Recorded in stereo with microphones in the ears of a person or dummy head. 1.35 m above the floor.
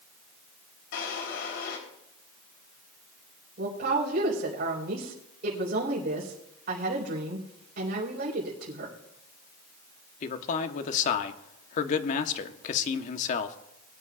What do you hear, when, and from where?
0.9 s a drawer: 75° left (ahead or behind), 3.5 m
3.6 s a woman speaking: 50° right (ahead or behind), 4 m
10.2 s a man speaking: 45° left (ahead or behind), 1.0 m